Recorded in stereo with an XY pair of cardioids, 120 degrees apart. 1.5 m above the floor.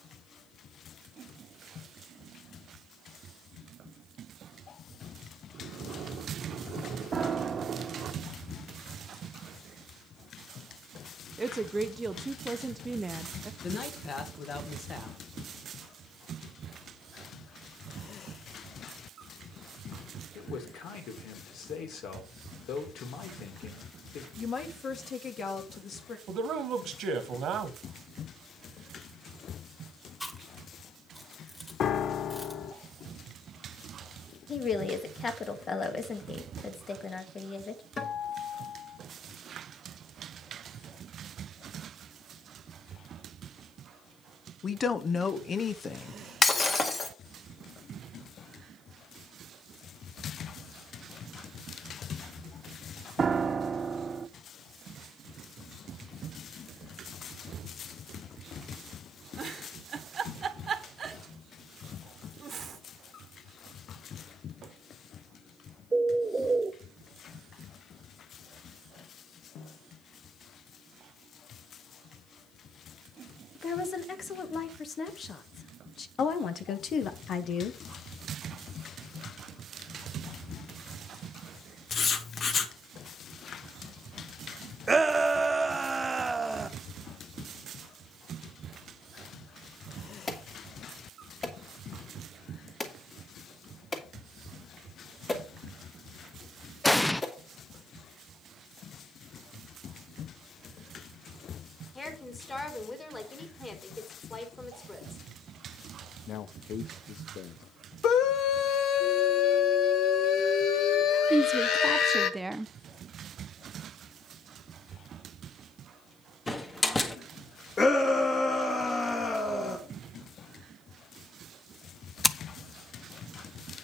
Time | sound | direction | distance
5.5 | snoring | 55° right | 1.2 m
7.1 | a piano | 30° right | 0.6 m
11.4 | a woman speaking | 20° right | 0.5 m
13.6 | a man speaking | 40° left | 1.8 m
20.4 | a man speaking | 65° left | 3 m
24.4 | a woman speaking | 45° left | 2 m
26.3 | a man speaking | 60° right | 1.4 m
30.2 | chewing | 5° left | 2 m
31.8 | a piano | 50° left | 0.6 m
34.5 | a woman speaking | 35° left | 1.8 m
38.0 | a guitar | 40° left | 2 m
44.6 | a man speaking | 35° left | 0.8 m
46.4 | breaking glass | 35° left | 1.8 m
53.2 | a piano | 30° right | 0.6 m
59.4 | a giggle | 40° right | 1.3 m
65.9 | a bird | 20° right | 0.6 m
69.5 | a snare drum | 70° left | 1.9 m
73.5 | a woman speaking | 45° left | 1.2 m
76.2 | a woman speaking | 55° left | 1.1 m
81.9 | writing | 40° left | 1.4 m
84.9 | a shout | 20° right | 0.8 m
90.3 | an alarm | 30° left | 2.5 m
96.8 | an explosion | 10° left | 0.5 m
102.0 | a woman speaking | 20° left | 2.5 m
106.3 | a man speaking | 60° left | 0.6 m
108.0 | a scream | 65° left | 1.0 m
111.3 | a woman speaking | 10° right | 0.6 m
116.5 | a door slam | 25° left | 1.9 m
117.8 | a shout | 30° left | 2 m
122.2 | scissors | 5° left | 0.7 m